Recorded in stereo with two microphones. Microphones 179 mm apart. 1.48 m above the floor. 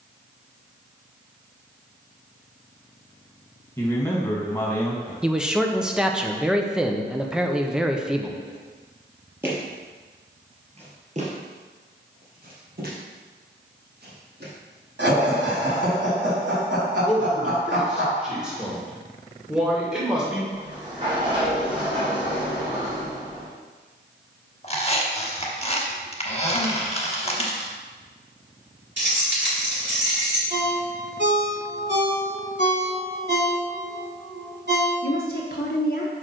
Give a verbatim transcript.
He was short in stature, very thin, and apparently very feeble. Oh my gosh, she exclaimed. Why, it must be... You must take part in the act.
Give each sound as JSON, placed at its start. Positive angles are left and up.
{"t": 3.8, "sound": "a man speaking", "side_deg": 15, "distance_m": 1.7}
{"t": 5.2, "sound": "a man speaking", "side_deg": -5, "distance_m": 0.8}
{"t": 9.4, "sound": "footsteps", "side_deg": -10, "distance_m": 2.0}
{"t": 15.0, "sound": "laughter", "side_deg": -70, "distance_m": 3.5}
{"t": 17.1, "sound": "a man speaking", "side_deg": -5, "distance_m": 1.8}
{"t": 20.5, "sound": "a sliding door", "side_deg": -35, "distance_m": 3.0}
{"t": 24.6, "sound": "a squeak", "side_deg": 35, "distance_m": 1.2}
{"t": 29.0, "sound": "keys jangling", "side_deg": -80, "distance_m": 3.0}
{"t": 30.5, "sound": "a ringtone", "side_deg": -70, "distance_m": 2.5}
{"t": 35.0, "sound": "a woman speaking", "side_deg": 55, "distance_m": 1.6}